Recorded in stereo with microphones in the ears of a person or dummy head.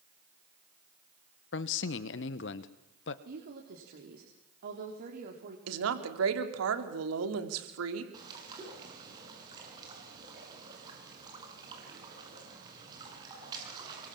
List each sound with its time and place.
1.5 s a man speaking: 55° left (ahead or behind), 1.4 m
3.2 s a woman speaking: 50° right (ahead or behind), 3 m
5.7 s a woman speaking: 75° right (ahead or behind), 3 m
8.1 s a bird: 20° right (ahead or behind), 7.5 m